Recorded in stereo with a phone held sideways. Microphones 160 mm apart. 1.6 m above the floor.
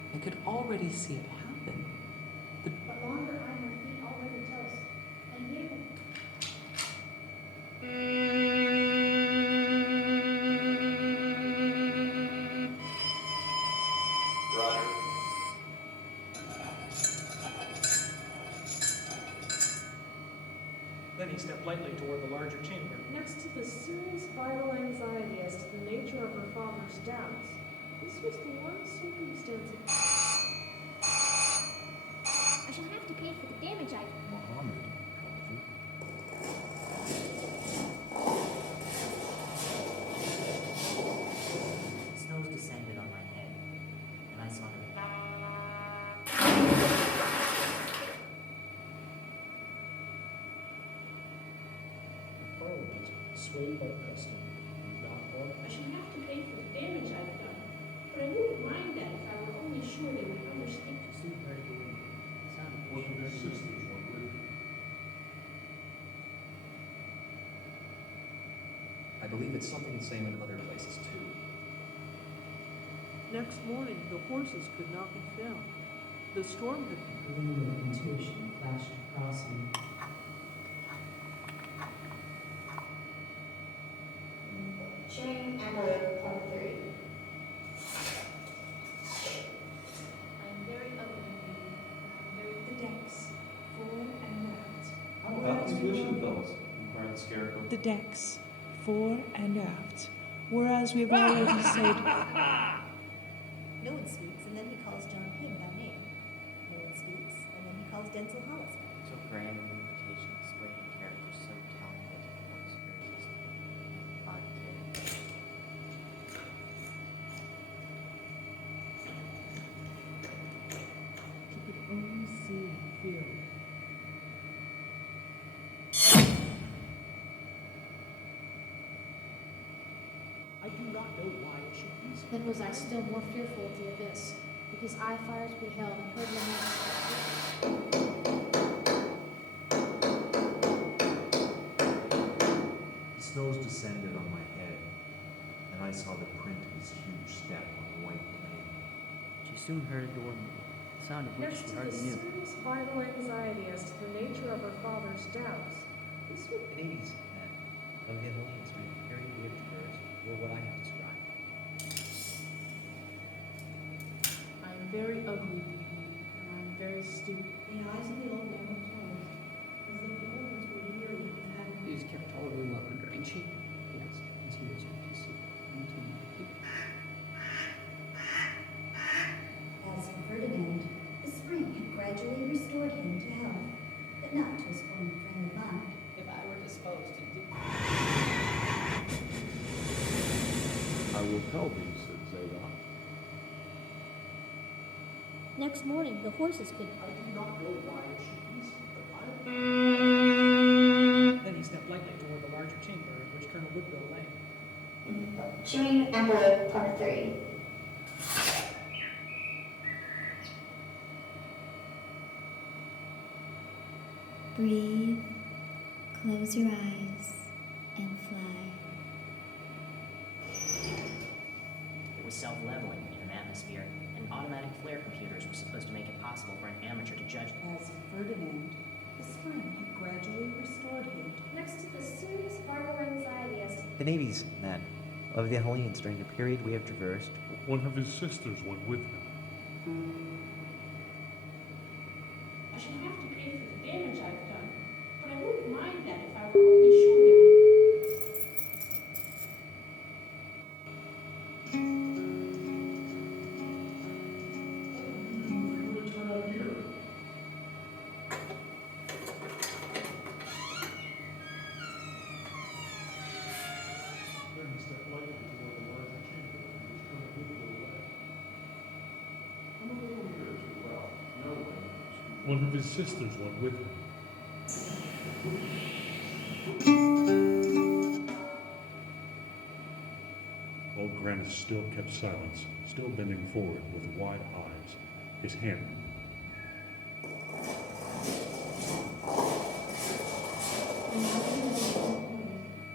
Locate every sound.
0.1 s a woman speaking: 35° left (ahead or behind), 1.0 m
2.9 s a woman speaking: 25° left (ahead or behind), 3.5 m
6.0 s a rattle: 80° left, 4.5 m
7.8 s a violin: 75° right (ahead or behind), 0.6 m
12.8 s a violin: 15° right (ahead or behind), 1.6 m
14.5 s a man speaking: 50° left (ahead or behind), 7 m
16.3 s cutlery clinking: 30° right (ahead or behind), 2.5 m
21.2 s a man speaking: 5° right (ahead or behind), 2 m
23.1 s a woman speaking: 40° right (ahead or behind), 1.7 m
29.9 s a doorbell: 45° right (ahead or behind), 1.1 m
32.7 s a woman speaking: 70° right (ahead or behind), 1.1 m
34.2 s a man speaking: 55° left (ahead or behind), 1.0 m
36.0 s footsteps: 65° left (ahead or behind), 3.5 m; by 42.0 s 45° left (ahead or behind), 8 m
42.1 s a man speaking: 15° right (ahead or behind), 2 m
44.9 s a trumpet: 50° left (ahead or behind), 1.0 m
46.3 s a splash: 10° left (ahead or behind), 2.5 m
52.4 s a man speaking: 75° left (ahead or behind), 2 m
55.6 s a woman speaking: 75° left (ahead or behind), 6 m
61.0 s a man speaking: 65° right (ahead or behind), 1.0 m
62.9 s a man speaking: 20° left (ahead or behind), 4.5 m
69.2 s a man speaking: 65° right (ahead or behind), 1.9 m
73.3 s a woman speaking: 10° right (ahead or behind), 0.8 m
77.1 s a woman speaking: 70° left (ahead or behind), 7.5 m
79.7 s ticking: 10° right (ahead or behind), 0.8 m
84.5 s chewing: 40° left (ahead or behind), 5.5 m
90.4 s a woman speaking: 5° left (ahead or behind), 4 m
92.7 s a woman speaking: 55° right (ahead or behind), 2.5 m
95.2 s a man speaking: 70° left (ahead or behind), 4.5 m
97.7 s a woman speaking: 50° left (ahead or behind), 0.5 m
101.1 s laughter: 75° right (ahead or behind), 0.8 m
103.8 s a woman speaking: 60° left (ahead or behind), 1.2 m
109.0 s a man speaking: 30° left (ahead or behind), 1.1 m
114.9 s chewing: 75° left (ahead or behind), 3 m
121.5 s a woman speaking: 65° right (ahead or behind), 1.1 m
125.9 s a thud: 10° left (ahead or behind), 0.8 m
130.6 s a man speaking: 75° left (ahead or behind), 0.9 m
132.3 s a woman speaking: centre (ahead or behind), 2.5 m
136.2 s sawing: 25° left (ahead or behind), 6 m
137.6 s a thud: 75° left (ahead or behind), 3.5 m
143.2 s a man speaking: 20° left (ahead or behind), 1.4 m
149.4 s a man speaking: 10° right (ahead or behind), 0.5 m
151.4 s a woman speaking: 75° right (ahead or behind), 2.0 m
156.7 s a man speaking: 90° right, 1.2 m
161.8 s tape being pulled: 75° left (ahead or behind), 2.5 m
164.6 s a woman speaking: 25° left (ahead or behind), 2 m
167.7 s a woman speaking: 70° left (ahead or behind), 4 m
171.8 s a man speaking: 75° right (ahead or behind), 1.7 m
176.6 s a scream: 25° left (ahead or behind), 4 m
179.8 s a woman speaking: 80° left, 6.5 m
186.2 s a man speaking: 50° left (ahead or behind), 2.5 m
187.5 s breathing: 5° left (ahead or behind), 0.9 m
191.1 s a man speaking: 10° left (ahead or behind), 0.6 m
195.6 s a woman speaking: 35° right (ahead or behind), 0.6 m
197.0 s a man speaking: 20° left (ahead or behind), 3.5 m
199.5 s a violin: 10° left (ahead or behind), 0.8 m
201.4 s a man speaking: 75° right (ahead or behind), 1.4 m
205.1 s chewing: 10° right (ahead or behind), 2.5 m
208.7 s a bird: 35° left (ahead or behind), 3 m
214.6 s a woman speaking: 55° left (ahead or behind), 0.8 m
220.4 s dishes clattering: 75° left (ahead or behind), 3 m
222.2 s a man speaking: centre (ahead or behind), 2.5 m
227.6 s a woman speaking: 35° left (ahead or behind), 1.6 m
231.5 s a woman speaking: 70° left (ahead or behind), 5 m
234.0 s a man speaking: 20° left (ahead or behind), 0.5 m
237.7 s a man speaking: 10° left (ahead or behind), 0.6 m
239.9 s a piano: 10° right (ahead or behind), 2.0 m
242.7 s a woman speaking: 50° left (ahead or behind), 7.5 m
246.6 s an alarm: 30° left (ahead or behind), 0.5 m
248.0 s keys jangling: 30° right (ahead or behind), 1.0 m
251.7 s a guitar: 70° left (ahead or behind), 0.6 m
254.9 s a man speaking: 40° left (ahead or behind), 6.5 m
258.3 s a squeak: 15° right (ahead or behind), 1.6 m
264.5 s a man speaking: 70° left (ahead or behind), 2.5 m
269.8 s a woman speaking: 55° left (ahead or behind), 7 m
272.4 s a man speaking: 70° right (ahead or behind), 0.8 m
274.7 s a bird: 85° left, 7 m
276.8 s a guitar: 80° left, 0.6 m
278.3 s a snare drum: 5° left (ahead or behind), 1.8 m
280.9 s a man speaking: 65° right (ahead or behind), 0.9 m
285.9 s a cat meowing: 65° left (ahead or behind), 4 m
287.2 s footsteps: 50° left (ahead or behind), 5 m; by 292.1 s 40° left (ahead or behind), 8 m
291.1 s a woman speaking: 70° left (ahead or behind), 5 m